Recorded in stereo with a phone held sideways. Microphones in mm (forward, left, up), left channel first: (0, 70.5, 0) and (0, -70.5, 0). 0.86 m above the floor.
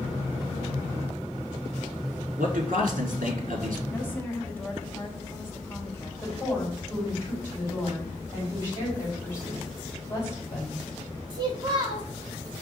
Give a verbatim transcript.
What do Protestants think of these? No sinner had the door to part that closed upon the door. The poor who retreat to the Lord and who share their pursuits. Blessed by them.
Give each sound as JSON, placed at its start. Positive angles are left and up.
{"t": 2.4, "sound": "a man speaking", "side_deg": -80, "distance_m": 1.6}
{"t": 3.9, "sound": "a woman speaking", "side_deg": 15, "distance_m": 1.3}
{"t": 6.2, "sound": "a woman speaking", "side_deg": 25, "distance_m": 4.5}
{"t": 11.3, "sound": "a child speaking", "side_deg": -35, "distance_m": 1.4}